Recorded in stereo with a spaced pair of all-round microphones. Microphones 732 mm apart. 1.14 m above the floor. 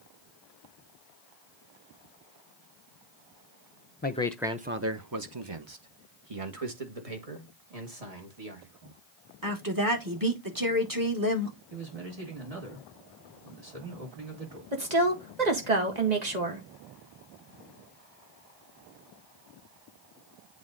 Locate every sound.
4.0 s a man speaking: 15° left (ahead or behind), 0.6 m; by 9.0 s 65° right (ahead or behind), 2.5 m
9.4 s a woman speaking: 30° right (ahead or behind), 1.3 m
11.7 s a man speaking: 60° right (ahead or behind), 2.5 m
14.7 s a woman speaking: 75° right (ahead or behind), 1.8 m